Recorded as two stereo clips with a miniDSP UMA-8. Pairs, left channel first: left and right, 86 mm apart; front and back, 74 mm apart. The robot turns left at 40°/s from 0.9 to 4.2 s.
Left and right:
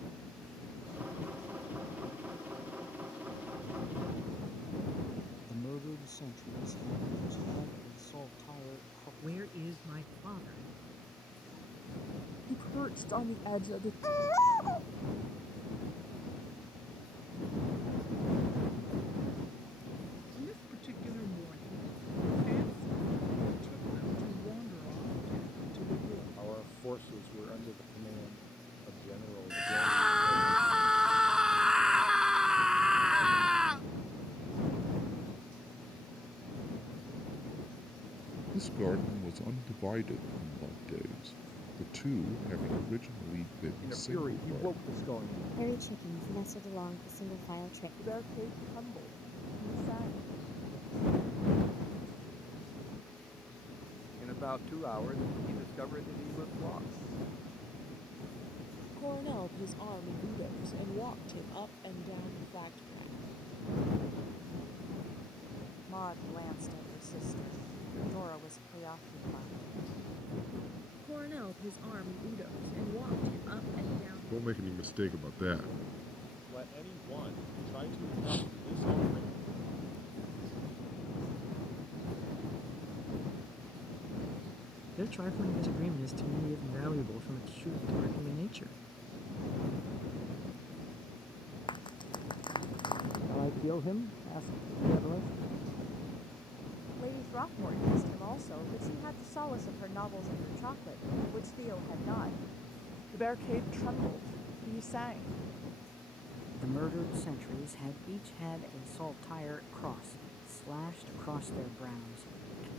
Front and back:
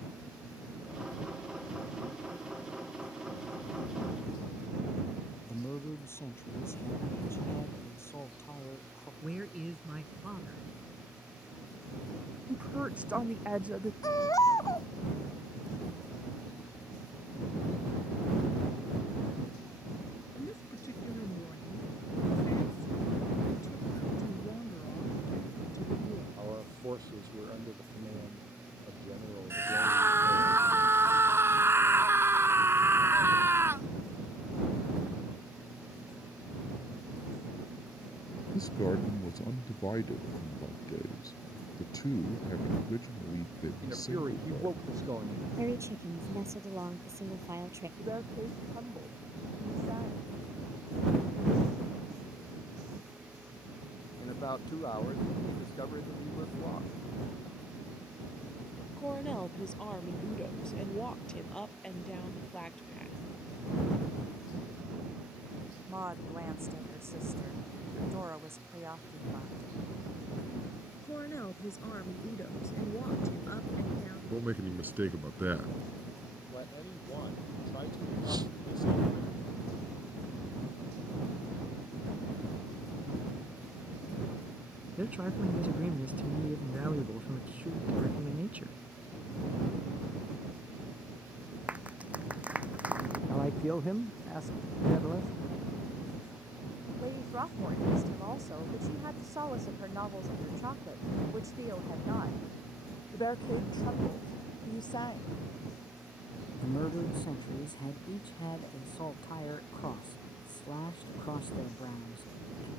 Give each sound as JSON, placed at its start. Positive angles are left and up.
{"t": 5.5, "sound": "a man speaking", "azimuth_deg": 50}
{"t": 9.2, "sound": "a man speaking", "azimuth_deg": -105}
{"t": 12.5, "sound": "a woman speaking", "azimuth_deg": 110}
{"t": 14.0, "sound": "a baby crying", "azimuth_deg": 35}
{"t": 20.3, "sound": "a woman speaking", "azimuth_deg": 10}
{"t": 26.4, "sound": "a man speaking", "azimuth_deg": 155}
{"t": 29.5, "sound": "a scream", "azimuth_deg": -170}
{"t": 38.5, "sound": "a man speaking", "azimuth_deg": 0}
{"t": 43.8, "sound": "a man speaking", "azimuth_deg": 145}
{"t": 45.5, "sound": "a woman speaking", "azimuth_deg": 135}
{"t": 48.0, "sound": "a woman speaking", "azimuth_deg": 145}
{"t": 54.2, "sound": "a man speaking", "azimuth_deg": 15}
{"t": 59.0, "sound": "a woman speaking", "azimuth_deg": 80}
{"t": 65.9, "sound": "a woman speaking", "azimuth_deg": 125}
{"t": 71.0, "sound": "a woman speaking", "azimuth_deg": -30}
{"t": 74.3, "sound": "a man speaking", "azimuth_deg": -145}
{"t": 76.5, "sound": "a man speaking", "azimuth_deg": 15}
{"t": 78.2, "sound": "a whoosh", "azimuth_deg": 160}
{"t": 85.0, "sound": "a man speaking", "azimuth_deg": -175}
{"t": 91.7, "sound": "a clap", "azimuth_deg": 110}
{"t": 93.3, "sound": "a man speaking", "azimuth_deg": 90}
{"t": 97.0, "sound": "a woman speaking", "azimuth_deg": 140}
{"t": 103.1, "sound": "a woman speaking", "azimuth_deg": 5}
{"t": 106.6, "sound": "a man speaking", "azimuth_deg": 5}